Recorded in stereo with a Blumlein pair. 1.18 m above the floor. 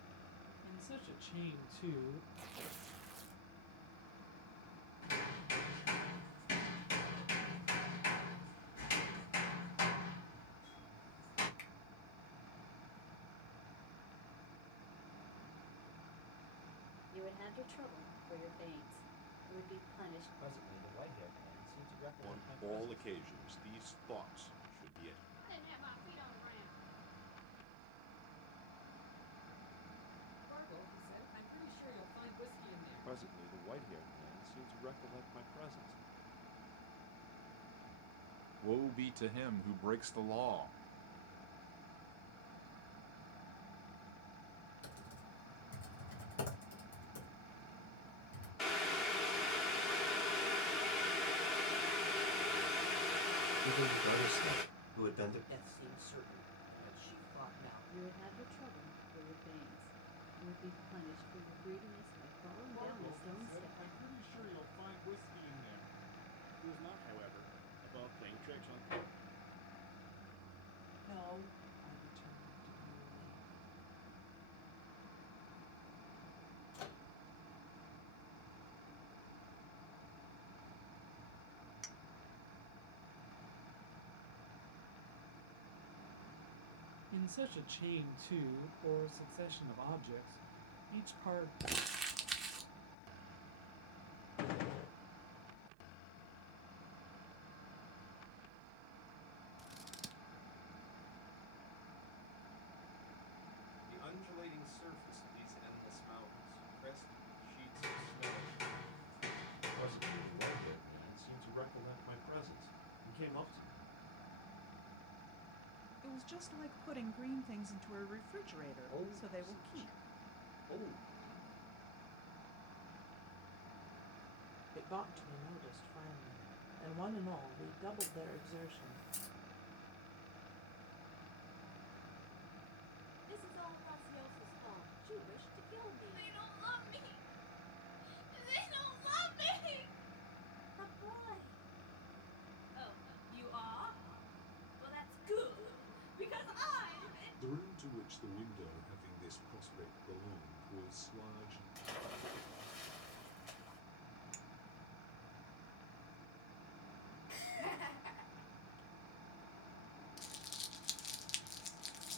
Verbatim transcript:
And such a chain, too. You would have your trouble for your pains. You would be punished. Presently, the white-haired man seemed to recollect. On all occasions, these thoughts should be it. I didn't have my feet on the ground. Fargo, he said, I'm pretty sure you'll find whiskey in there. Presently, the white-haired man seemed to recollect my presence. Woe be to him who breaks the law. Even the Gardersnake, who had been to death, seemed certain that she fought now. You would have your trouble for your pains. You would be punished for your greediness by falling down a stone step. I'm pretty sure you'll find whiskey in there. He was not, however, above playing tricks on people. No, I returned to be relieved. In such a chain, too, or succession of objects, each part the undulating surface of these endless mountains, crested sheets of snow. Presently, the white-haired man seemed to recollect my presence and came up to me. It was just like putting green things into a refrigerator, oh, so they will keep. Oh. It got to be noticed finally, and one and all redoubled their exertion. This is all Graciosa's fault. She wished to kill me. They don't love me. They don't love me. But why? Oh, you are? Well, that's good. Because I... The room to which the window having this prospect belonged was large and...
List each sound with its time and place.
0.6 s a man speaking: 50° left, 2 m
2.4 s tearing paper: 15° right, 0.7 m
5.0 s hammering: 50° left, 2.5 m
11.6 s a finger snap: 35° left, 1.7 m
17.1 s a woman speaking: 35° left, 3 m
20.4 s a man speaking: 60° left, 3 m
22.2 s a man speaking: 10° right, 1.0 m
25.4 s a woman speaking: 65° left, 2.5 m
30.5 s a man speaking: 65° left, 1.4 m
33.0 s a man speaking: 25° left, 0.7 m
38.6 s a man speaking: 55° right, 0.5 m
44.8 s typing on a keyboard: 60° left, 2 m
48.6 s boiling: 20° left, 1.5 m
53.6 s a man speaking: 65° left, 2 m
55.5 s a man speaking: 70° left, 1.8 m
57.9 s a woman speaking: 10° left, 1.4 m
62.7 s a man speaking: 60° left, 1.8 m
66.6 s a man speaking: 55° right, 0.8 m
68.9 s hammering: 60° left, 3 m
71.0 s a woman speaking: 40° left, 3 m
76.7 s a microwave: 45° left, 1.0 m
81.8 s a clink: straight ahead, 0.6 m
87.1 s a man speaking: 70° right, 0.6 m
91.6 s crumpling: 10° right, 1.0 m
94.4 s a gunshot: 45° left, 0.5 m
99.6 s scissors: 5° right, 0.5 m
103.9 s a man speaking: 35° left, 3 m
107.8 s hammering: 25° left, 2 m
109.8 s a man speaking: 70° left, 1.5 m
116.0 s a woman speaking: straight ahead, 0.8 m
118.9 s a man speaking: 55° left, 2.0 m
124.8 s a woman speaking: straight ahead, 1.2 m
128.0 s a camera shutter: 20° left, 2.5 m
133.3 s a woman speaking: 65° left, 2.5 m
136.2 s crying: 65° left, 2 m
140.8 s laughter: 55° left, 1.4 m
147.4 s a man speaking: 20° left, 3 m
151.8 s a splash: 15° left, 1.9 m
154.3 s a clink: 35° right, 0.6 m
157.3 s laughter: 60° left, 2.5 m
160.2 s crumpling: 30° left, 0.8 m